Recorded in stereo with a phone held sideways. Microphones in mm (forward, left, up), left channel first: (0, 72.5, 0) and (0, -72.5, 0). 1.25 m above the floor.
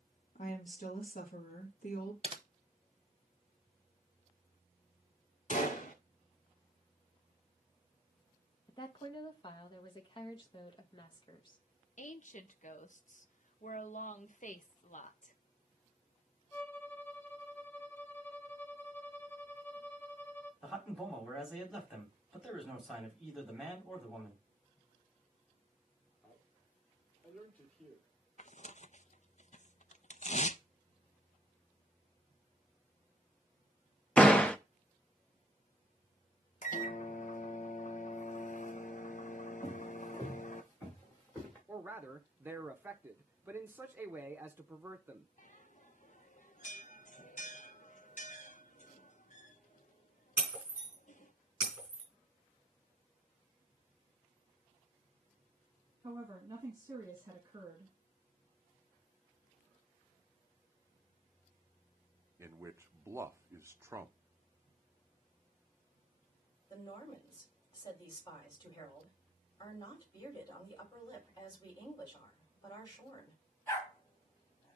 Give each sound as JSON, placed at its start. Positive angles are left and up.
{"t": 0.3, "sound": "a woman speaking", "side_deg": 70, "distance_m": 2.0}
{"t": 2.2, "sound": "typing on a keyboard", "side_deg": -45, "distance_m": 0.9}
{"t": 5.5, "sound": "a gunshot", "side_deg": 60, "distance_m": 1.5}
{"t": 8.7, "sound": "a woman speaking", "side_deg": 35, "distance_m": 1.7}
{"t": 12.0, "sound": "a woman speaking", "side_deg": 60, "distance_m": 1.0}
{"t": 16.5, "sound": "a violin", "side_deg": 20, "distance_m": 1.5}
{"t": 20.6, "sound": "a man speaking", "side_deg": -5, "distance_m": 4.0}
{"t": 26.2, "sound": "a man speaking", "side_deg": 10, "distance_m": 3.0}
{"t": 28.4, "sound": "tearing paper", "side_deg": 55, "distance_m": 0.6}
{"t": 34.2, "sound": "a door slam", "side_deg": 10, "distance_m": 0.6}
{"t": 36.6, "sound": "a microwave", "side_deg": 60, "distance_m": 0.8}
{"t": 39.6, "sound": "footsteps", "side_deg": 30, "distance_m": 3.0}
{"t": 41.7, "sound": "a man speaking", "side_deg": -15, "distance_m": 0.8}
{"t": 45.4, "sound": "a bell", "side_deg": 60, "distance_m": 1.1}
{"t": 50.4, "sound": "breaking glass", "side_deg": -10, "distance_m": 4.0}
{"t": 56.0, "sound": "a woman speaking", "side_deg": -20, "distance_m": 2.0}
{"t": 62.4, "sound": "a man speaking", "side_deg": -20, "distance_m": 0.7}
{"t": 66.7, "sound": "a woman speaking", "side_deg": 30, "distance_m": 4.0}
{"t": 73.7, "sound": "a dog barking", "side_deg": 20, "distance_m": 2.0}